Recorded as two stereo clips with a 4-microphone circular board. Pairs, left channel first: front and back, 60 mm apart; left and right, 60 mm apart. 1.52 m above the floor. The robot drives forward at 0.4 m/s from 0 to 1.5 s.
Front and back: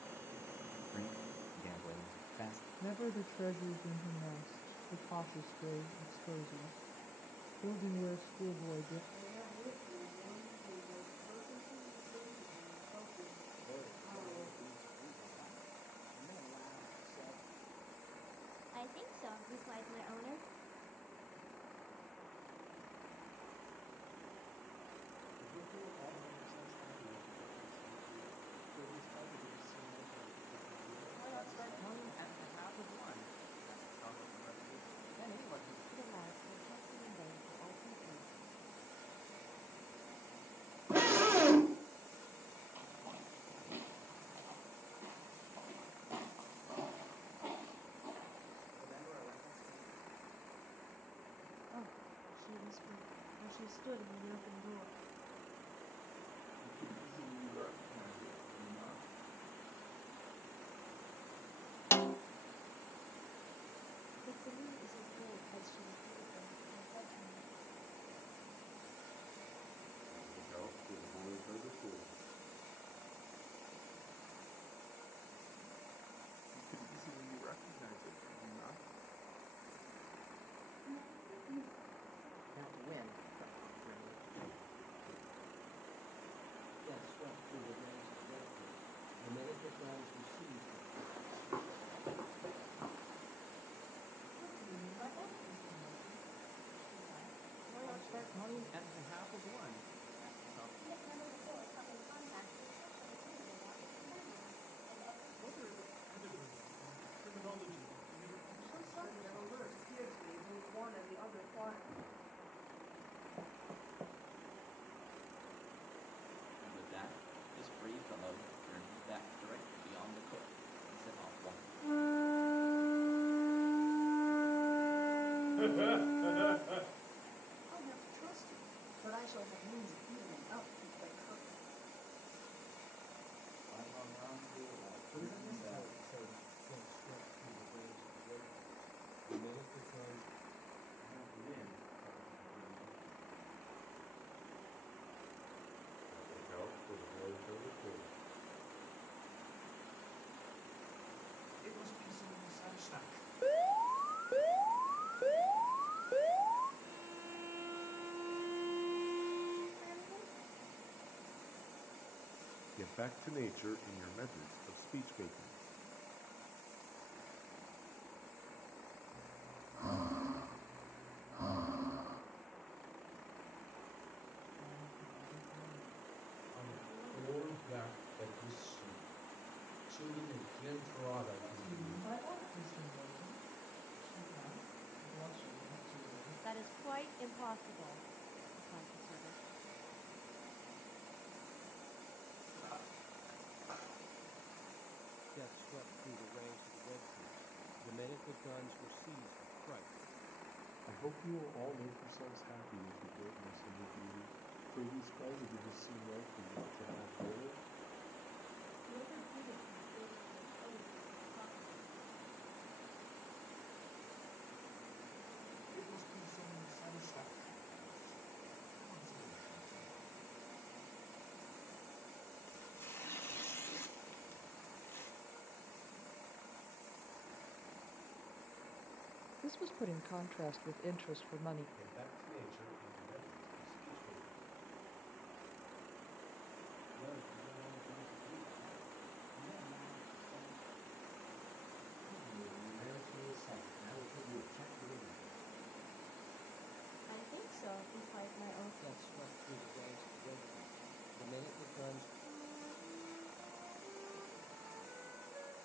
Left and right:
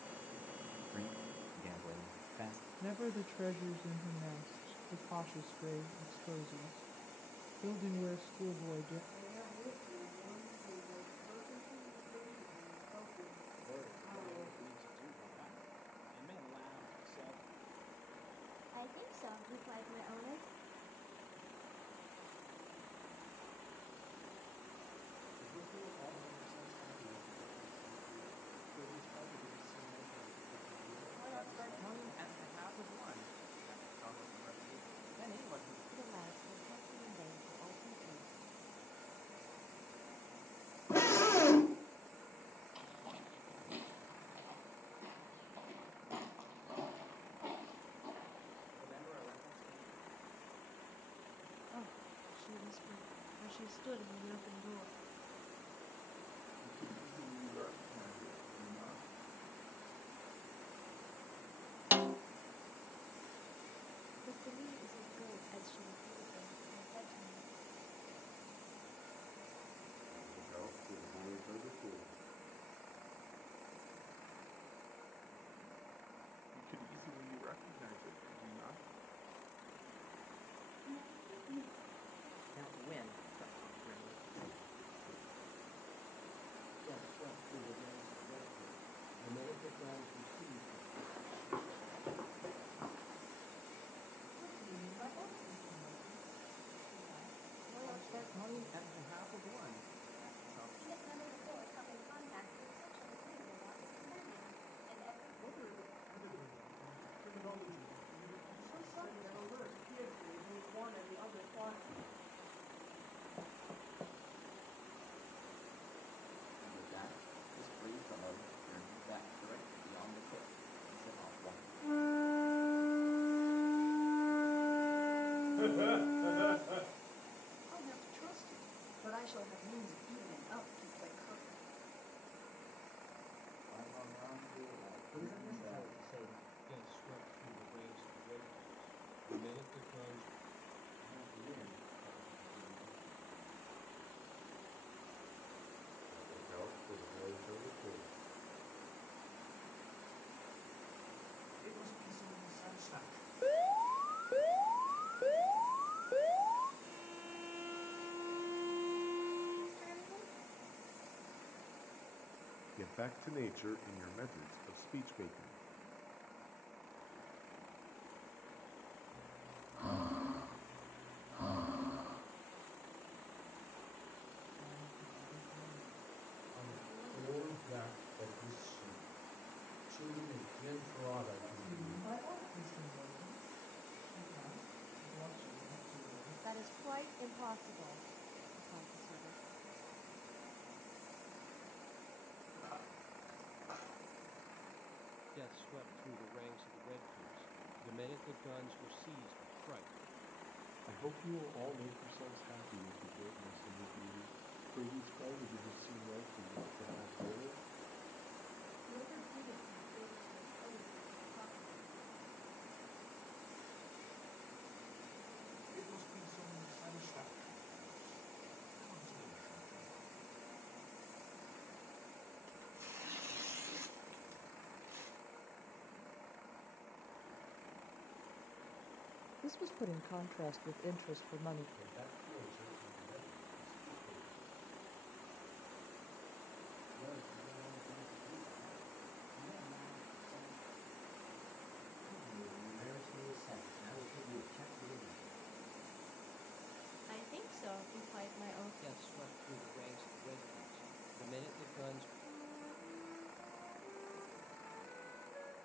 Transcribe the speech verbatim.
Drink, gambling, fast. Never the treasures in her nest, the cautious grave is cozy, building where schoolboy get. I have with me one who was perfectly easy and open. The man laughed, said, "I think so," replied my owner. The buffalo always was happy with the business country, so he cultivated some mushrooms to keep him busy. "Why not start one at the half of one?" asked Sabo abruptly. "Then anyone can..." But alas, I shouted in vain for all too true. Remember our lessons, Katie? "Oh," she whispered, as she stood in the open door. "You can easily recognize it, can you not?" But the moon is as good as she repeated them, and said to me, "Better look out for the morning thunderstorm." "You could easily recognize it, could you not?" Never heard music so... "About to win," cried Tom grimly. Death swept through the ranks at Red Coast. The many quick ladders were seized and... "What do you mean by that, Mister Morgan?" she asked. "Why not start counting at the half of one?" asked Tom. He had never before come in contact with such an agreeable lot of companions, and every... "What pedagogy and criminology about to make use of..." "Some sudden and alert appeared to me both one and the other far..." And with that, this brave fellow turned his back directly on the cook and set off walking. "I'll have to trust you, but I shall have means of evening out if you play crooked." I hung on to it like... But is it necessary to say that death swept through the ranks at Red Coast? The men at the guns... "About to win," cried Tom grimly. "Better look out for the morning thunderstorm." "It must be some satisfaction." Get back to nature in your methods of speech making. Shadow of late morning. On the floor black bed with sleep. Children in creme ferrata. "What do you mean by that, Mister Morgan?" she asked, blushing up to her hips. "That is quite impossible," replied the servant. Death swept through the ranks at Red Coast. The men at the guns were seized with fright. "I hope you will all make yourselves happy with your greatness and your beauty, for these friends of yours seem likely to have little..." Whoever did it must wait till its poetry is propagated. "It must be some satisfaction, perhaps. Consolation, too." This was put in contrast with interest for money. Get back to nature in your methods of speech making. Words really aren't meant to be thought out. The men laughed and said, "I believe our marriage day is set, and I will give you a check for the ring." "I think so," replied my own. Death swept through the ranks at Red Coast. The men at the guns...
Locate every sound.
0.9 s a man speaking: 40° right, 1.7 m; by 2.7 s 45° right, 1.5 m
2.8 s a woman speaking: 15° right, 0.8 m
9.1 s a woman speaking: 150° right, 4.5 m
13.6 s a man speaking: 15° right, 1.8 m
18.7 s a woman speaking: 110° right, 2 m
25.4 s a man speaking: 165° right, 3.5 m
31.1 s a man speaking: 35° right, 1.8 m
35.9 s a woman speaking: 30° right, 0.8 m
40.9 s a scream: 130° left, 3.5 m
42.8 s footsteps: 160° right, 1.8 m; by 48.6 s 125° right, 8.5 m
48.7 s a man speaking: 150° right, 8 m
51.7 s a woman speaking: 175° left, 1.8 m
56.6 s a man speaking: 150° right, 7.5 m
61.9 s a snare drum: 40° right, 0.6 m
64.2 s a woman speaking: 15° left, 1.2 m
70.1 s a man speaking: 110° right, 3 m
76.5 s a man speaking: 40° right, 1.3 m
80.8 s a woman speaking: 150° right, 4 m
82.5 s a man speaking: 160° left, 1.5 m
84.3 s breathing: 55° left, 1.4 m
86.8 s a man speaking: 150° left, 2.5 m
91.0 s running footsteps: 145° right, 9.5 m; by 93.2 s 155° right, 9 m
94.3 s a woman speaking: 125° right, 6.5 m
97.7 s a man speaking: 110° right, 1.0 m
100.8 s a woman speaking: 160° right, 7 m
105.4 s a man speaking: 115° left, 4 m
108.7 s a woman speaking: 95° right, 8 m
111.9 s a thud: 170° right, 1.2 m
113.4 s knocking: 165° right, 1.2 m
116.6 s a man speaking: 95° left, 2.5 m
121.8 s a flute: 40° left, 1.2 m
125.6 s laughter: 110° right, 7 m
127.7 s a woman speaking: 165° right, 2.5 m
133.7 s a man speaking: 105° right, 7.5 m
135.1 s a man speaking: 20° right, 5 m
136.7 s a man speaking: 10° right, 3.5 m
139.3 s a whoosh: 110° right, 0.7 m
141.0 s a man speaking: 105° right, 7.5 m
146.1 s a man speaking: 65° right, 5 m
151.6 s a man speaking: 95° right, 7.5 m
153.4 s an alarm: 50° left, 0.7 m
156.8 s a violin: 135° right, 3.5 m
159.7 s a child speaking: 175° left, 3.5 m
162.8 s a man speaking: 45° left, 0.9 m
169.1 s breathing: 145° right, 3 m
174.6 s a woman speaking: 150° right, 10 m
176.5 s a woman speaking: 95° right, 8.5 m
181.3 s a woman speaking: 105° right, 6 m
186.4 s a woman speaking: 65° right, 1.1 m
192.6 s a dropped coin: 135° right, 8.5 m
195.3 s a man speaking: 30° right, 0.5 m
200.9 s a man speaking: 35° right, 1.6 m
206.6 s knocking: 105° right, 7 m
208.9 s a woman speaking: 135° right, 6 m
215.7 s a man speaking: 40° right, 4.5 m
222.5 s tearing paper: 50° right, 2 m
229.4 s a woman speaking: 70° left, 0.6 m
231.8 s a man speaking: 95° right, 8.5 m
237.0 s a man speaking: 125° right, 3.5 m
242.1 s a man speaking: 155° right, 9.5 m
247.1 s a woman speaking: 5° right, 1.7 m
248.8 s a man speaking: 5° left, 1.4 m
252.2 s a flute: 160° left, 3.5 m